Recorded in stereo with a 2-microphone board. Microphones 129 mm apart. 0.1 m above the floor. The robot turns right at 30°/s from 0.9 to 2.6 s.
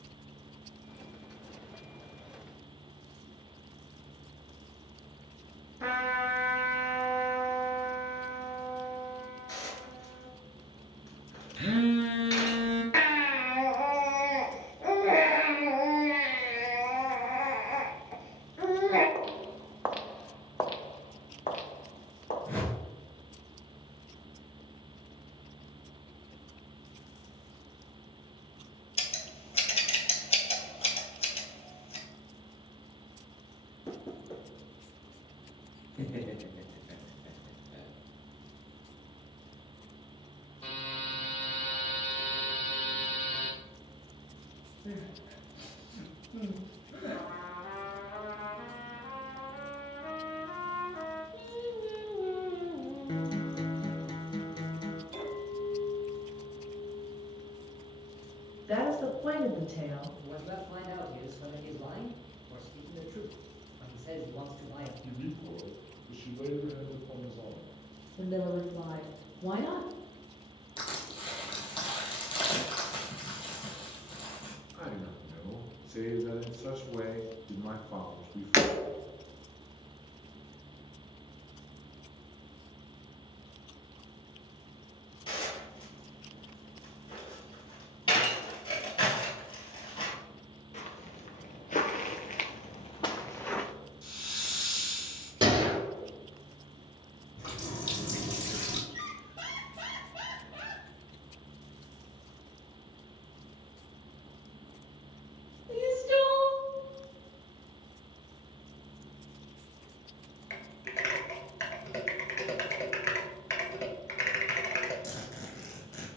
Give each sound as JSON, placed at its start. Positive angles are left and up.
{"t": 5.8, "sound": "a trumpet", "side_deg": -20, "distance_m": 0.9}
{"t": 9.5, "sound": "dishes clattering", "side_deg": 30, "distance_m": 1.0}
{"t": 11.6, "sound": "a phone buzzing", "side_deg": -50, "distance_m": 0.6}
{"t": 12.9, "sound": "a baby crying", "side_deg": 25, "distance_m": 1.0}
{"t": 19.1, "sound": "footsteps", "side_deg": -40, "distance_m": 1.1}
{"t": 22.5, "sound": "a whoosh", "side_deg": 15, "distance_m": 1.2}
{"t": 29.0, "sound": "scissors", "side_deg": 50, "distance_m": 0.7}
{"t": 33.9, "sound": "knocking", "side_deg": 30, "distance_m": 1.4}
{"t": 36.0, "sound": "laughter", "side_deg": 15, "distance_m": 1.5}
{"t": 40.6, "sound": "a buzzer", "side_deg": 50, "distance_m": 2.0}
{"t": 44.9, "sound": "crying", "side_deg": 40, "distance_m": 1.7}
{"t": 47.1, "sound": "a trumpet", "side_deg": 20, "distance_m": 1.9}
{"t": 51.3, "sound": "singing", "side_deg": 15, "distance_m": 0.9}
{"t": 53.1, "sound": "a guitar", "side_deg": 35, "distance_m": 0.5}
{"t": 55.1, "sound": "a clink", "side_deg": -20, "distance_m": 2.0}
{"t": 58.7, "sound": "a woman speaking", "side_deg": -10, "distance_m": 1.5}
{"t": 60.2, "sound": "a man speaking", "side_deg": -30, "distance_m": 1.4}
{"t": 65.0, "sound": "a man speaking", "side_deg": 0, "distance_m": 2.0}
{"t": 68.2, "sound": "a woman speaking", "side_deg": 40, "distance_m": 1.7}
{"t": 70.8, "sound": "crushing", "side_deg": 40, "distance_m": 1.2}
{"t": 74.7, "sound": "a man speaking", "side_deg": -5, "distance_m": 1.2}
{"t": 78.5, "sound": "breaking glass", "side_deg": -25, "distance_m": 0.9}
{"t": 85.3, "sound": "dishes clattering", "side_deg": 40, "distance_m": 1.3}
{"t": 90.7, "sound": "footsteps", "side_deg": 60, "distance_m": 1.1}
{"t": 94.0, "sound": "a hiss", "side_deg": 30, "distance_m": 1.2}
{"t": 95.4, "sound": "a gunshot", "side_deg": -35, "distance_m": 0.8}
{"t": 97.4, "sound": "a running tap", "side_deg": 35, "distance_m": 1.7}
{"t": 98.9, "sound": "a squeak", "side_deg": -40, "distance_m": 1.1}
{"t": 105.7, "sound": "crying", "side_deg": -15, "distance_m": 1.8}
{"t": 110.5, "sound": "typing on a keyboard", "side_deg": 20, "distance_m": 0.9}
{"t": 115.0, "sound": "a zipper", "side_deg": 25, "distance_m": 1.2}